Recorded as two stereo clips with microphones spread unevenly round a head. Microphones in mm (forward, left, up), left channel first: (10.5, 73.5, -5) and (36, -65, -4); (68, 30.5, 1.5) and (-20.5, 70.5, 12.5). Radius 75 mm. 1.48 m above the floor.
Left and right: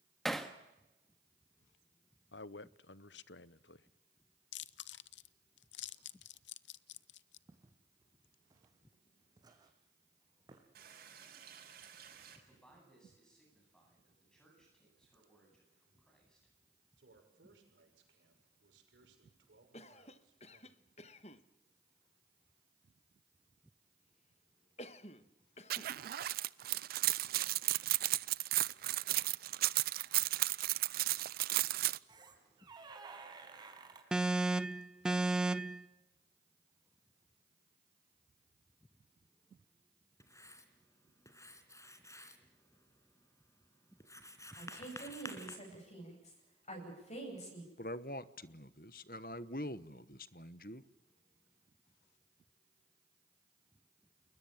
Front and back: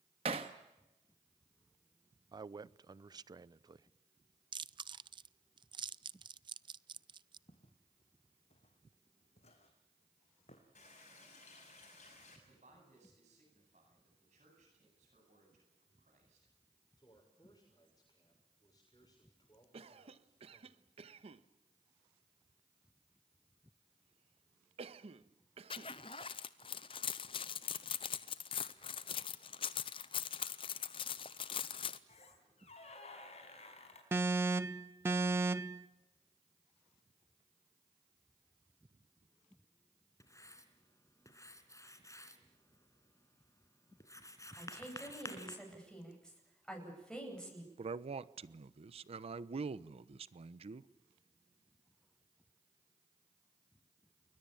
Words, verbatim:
I wept unrestrainedly. By this is signified that the church takes her origin from Christ. So our first night's camp was scarcely twelve miles I take your meaning, said the phoenix. I would fain see. But I want to know this, and I will know this, mind you.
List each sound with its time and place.
0.2 s hammering: 170° right, 1.4 m
2.3 s a man speaking: 105° left, 0.7 m
4.5 s chewing: 115° left, 0.6 m
7.5 s footsteps: 15° right, 2.5 m; by 10.7 s 20° right, 5 m
10.8 s a running tap: 65° right, 6.5 m
12.5 s a man speaking: 175° right, 9.5 m
17.0 s a man speaking: 90° right, 6.5 m
19.7 s a cough: 150° left, 1.2 m
25.7 s a zipper: 65° right, 0.6 m
32.1 s a squeak: 20° right, 4.5 m
34.1 s an alarm: 160° right, 0.6 m
40.2 s writing: 35° left, 3 m
44.6 s a woman speaking: 60° left, 9.5 m
47.8 s a man speaking: 135° left, 1.0 m